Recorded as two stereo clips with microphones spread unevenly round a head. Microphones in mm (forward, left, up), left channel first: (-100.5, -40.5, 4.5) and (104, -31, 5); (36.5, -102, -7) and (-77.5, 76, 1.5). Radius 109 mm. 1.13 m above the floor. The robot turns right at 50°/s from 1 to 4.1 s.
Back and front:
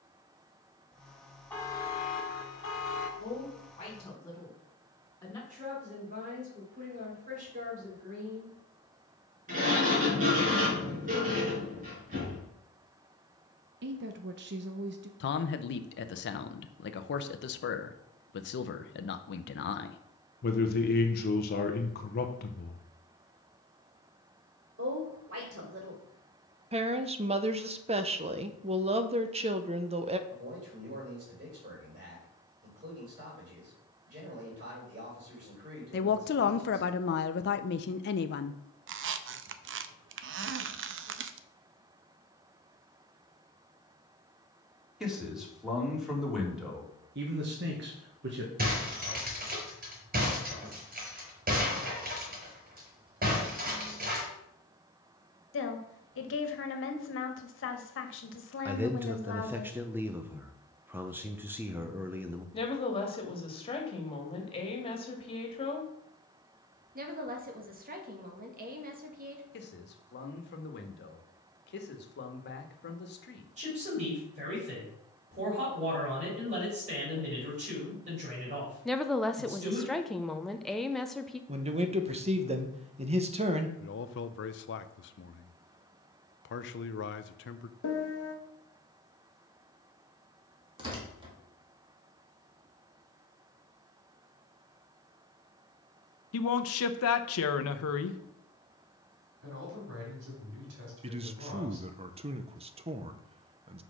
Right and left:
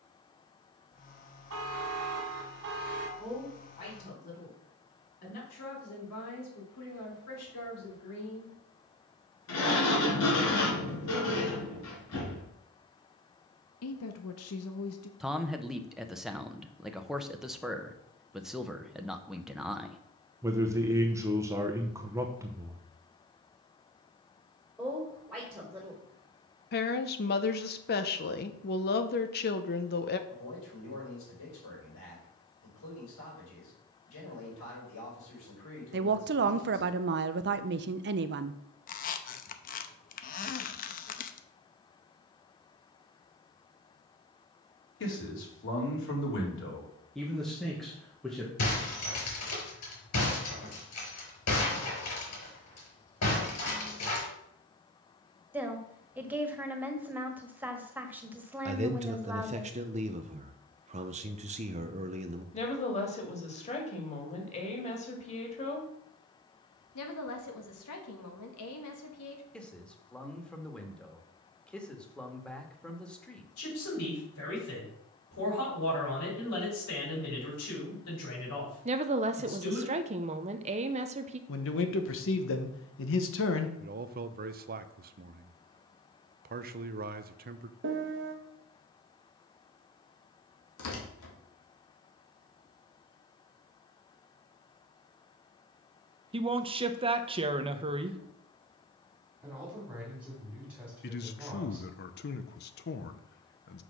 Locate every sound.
1.5 s a buzzer: 100° left, 1.6 m; by 3.1 s straight behind, 1.6 m
3.2 s a woman speaking: 145° right, 4 m; by 5.4 s 100° right, 4 m
5.5 s a woman speaking: 50° right, 3.5 m
9.5 s a sliding door: 45° right, 3.5 m
13.8 s a woman speaking: 35° right, 0.7 m
15.2 s a man speaking: 150° right, 0.7 m
20.4 s a man speaking: 165° right, 0.9 m
24.8 s a woman speaking: 35° left, 3 m
26.7 s a woman speaking: 45° right, 0.8 m
30.3 s a man speaking: 45° right, 4.5 m
35.9 s a woman speaking: 150° left, 0.5 m
38.9 s a squeak: 10° right, 0.6 m
45.0 s a man speaking: 85° right, 3 m
47.1 s a man speaking: 30° left, 1.2 m
48.6 s breaking glass: 40° right, 5 m
55.5 s a woman speaking: 155° right, 1.5 m
58.6 s a man speaking: 80° left, 0.7 m
62.5 s a woman speaking: 115° right, 2 m
67.0 s a woman speaking: 45° right, 1.7 m
69.5 s a man speaking: 145° right, 1.5 m
73.6 s a man speaking: 50° right, 4.5 m
78.8 s a woman speaking: 95° left, 0.6 m
81.5 s a man speaking: 55° right, 1.1 m
83.8 s a man speaking: 160° left, 0.6 m
87.8 s a piano: 155° left, 1.1 m
90.8 s tearing paper: 65° right, 2 m
96.3 s a man speaking: 170° right, 0.8 m
99.4 s a man speaking: 40° left, 3.5 m
101.0 s a man speaking: 50° right, 0.7 m